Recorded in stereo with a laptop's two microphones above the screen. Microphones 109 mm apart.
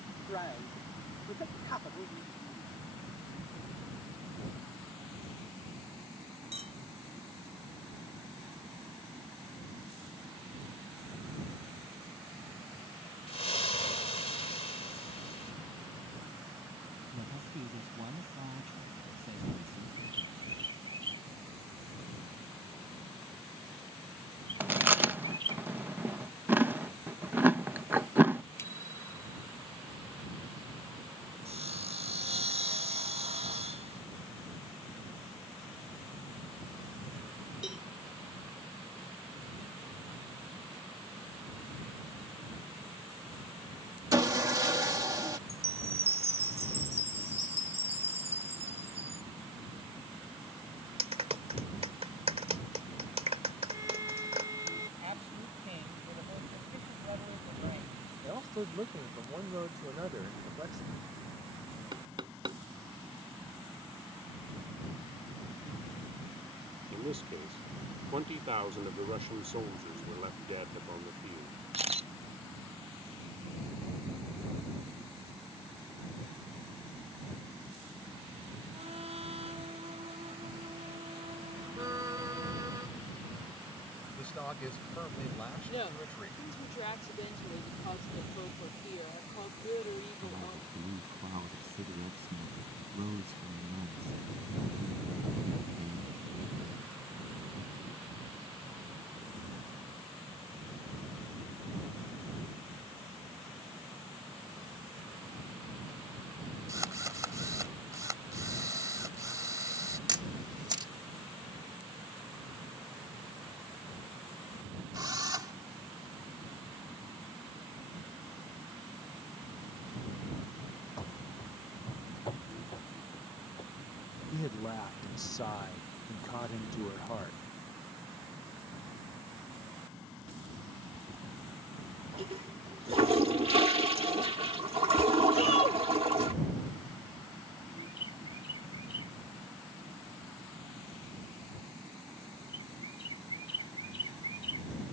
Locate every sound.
0.3 s a man speaking: 40° left (ahead or behind)
6.5 s a clink: 75° right (ahead or behind)
13.3 s a splash: 65° left (ahead or behind)
17.1 s a man speaking: 70° right (ahead or behind)
20.0 s a bird: 45° right (ahead or behind)
24.6 s chewing: 20° right (ahead or behind)
28.6 s a bicycle bell: 25° left (ahead or behind)
31.4 s sawing: 70° right (ahead or behind)
37.6 s a cowbell: 5° right (ahead or behind)
44.1 s sawing: 35° right (ahead or behind)
45.5 s a chime: 75° right (ahead or behind)
51.0 s a clap: 70° right (ahead or behind)
53.7 s a violin: 30° right (ahead or behind)
55.0 s a man speaking: 75° right (ahead or behind)
58.2 s a man speaking: 35° right (ahead or behind)
61.9 s knocking: 45° right (ahead or behind)
66.9 s a man speaking: 70° right (ahead or behind)
71.7 s a camera shutter: 70° right (ahead or behind)
78.7 s a trumpet: 65° right (ahead or behind)
81.8 s a violin: 30° right (ahead or behind)
84.2 s a man speaking: 10° left (ahead or behind)
85.7 s a woman speaking: 70° left (ahead or behind)
90.0 s a man speaking: 70° right (ahead or behind)
106.7 s a drill: 30° right (ahead or behind)
110.1 s a camera shutter: 40° right (ahead or behind)
114.9 s a drill: 35° right (ahead or behind)
121.0 s running footsteps: 40° left (ahead or behind); by 123.7 s 50° left (ahead or behind)
124.3 s a man speaking: 35° left (ahead or behind)
130.9 s a toilet flushing: 60° right (ahead or behind)
135.3 s a shout: 80° left
137.8 s a bird: 50° left (ahead or behind)